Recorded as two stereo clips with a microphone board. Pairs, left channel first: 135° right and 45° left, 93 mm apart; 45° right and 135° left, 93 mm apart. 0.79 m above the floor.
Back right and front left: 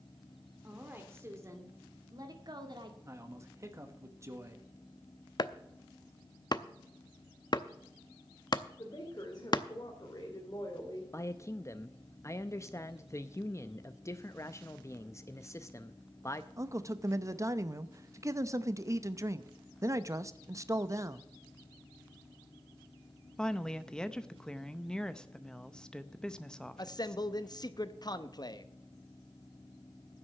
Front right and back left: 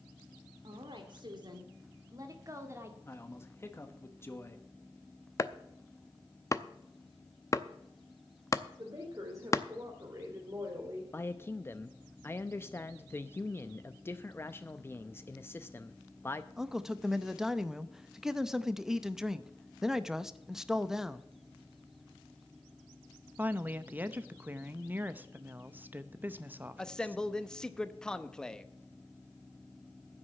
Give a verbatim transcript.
All right, Susan. Let it go that I... I almost hiccuped with joy. The Bakers have cooperated loyally. By a kingdom, I understand the union of different rational beings in a system by... Uncle took them into the dining room to give them something to eat and drink. Then I dressed and stole down. Finally, at the edge of the clearing, nearest the mills, stood the business office. Assembled in secret conclave.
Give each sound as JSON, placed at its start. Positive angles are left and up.
{"t": 0.6, "sound": "a woman speaking", "azimuth_deg": 115, "distance_m": 2.5}
{"t": 3.0, "sound": "a man speaking", "azimuth_deg": 5, "distance_m": 1.3}
{"t": 5.4, "sound": "chopping", "azimuth_deg": -100, "distance_m": 0.6}
{"t": 8.8, "sound": "a woman speaking", "azimuth_deg": 180, "distance_m": 2.5}
{"t": 11.1, "sound": "a man speaking", "azimuth_deg": -95, "distance_m": 0.5}
{"t": 16.6, "sound": "a man speaking", "azimuth_deg": 55, "distance_m": 0.6}
{"t": 23.4, "sound": "a woman speaking", "azimuth_deg": 160, "distance_m": 0.6}
{"t": 26.8, "sound": "a man speaking", "azimuth_deg": -125, "distance_m": 0.7}